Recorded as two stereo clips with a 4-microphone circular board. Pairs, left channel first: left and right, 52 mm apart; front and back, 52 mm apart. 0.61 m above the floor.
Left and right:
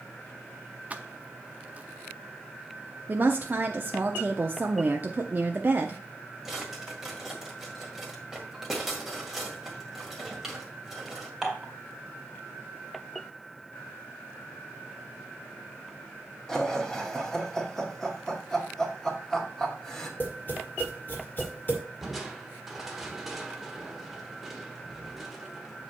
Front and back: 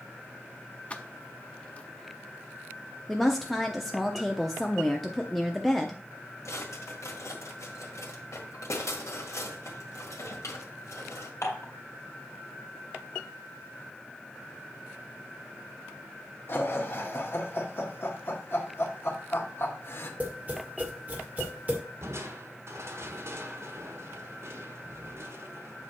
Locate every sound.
0.9 s keys jangling: 50° right, 0.6 m
3.1 s a woman speaking: 90° right, 0.7 m
6.5 s a drawer: 5° right, 1.7 m
11.4 s dishes clattering: 10° right, 2 m
16.5 s laughter: 15° left, 1.8 m
20.2 s tapping: 130° left, 2 m
22.0 s crushing: 175° right, 1.1 m